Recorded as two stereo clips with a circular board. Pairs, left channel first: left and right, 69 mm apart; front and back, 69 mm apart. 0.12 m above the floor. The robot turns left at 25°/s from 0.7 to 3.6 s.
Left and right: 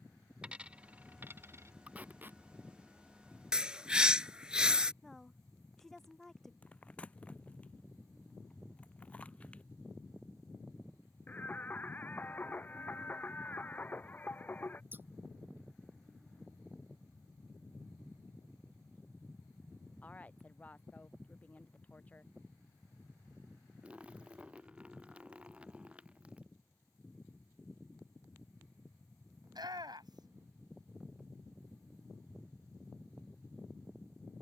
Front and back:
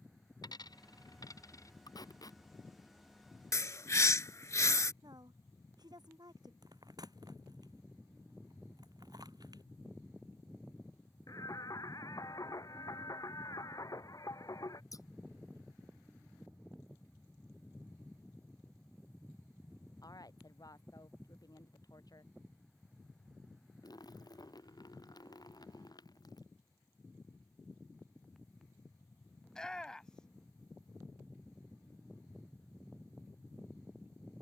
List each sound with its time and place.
0.4 s a dropped coin: 15° right; by 1.7 s 40° right
1.9 s tape being pulled: 20° right; by 2.4 s 35° right
3.5 s a bird: 15° right
5.0 s a woman speaking: 175° left
6.6 s a bell: 160° left
11.3 s singing: 25° left
14.9 s scissors: 30° right
20.0 s a woman speaking: 20° left
23.8 s a splash: 15° right
29.4 s a shout: 80° right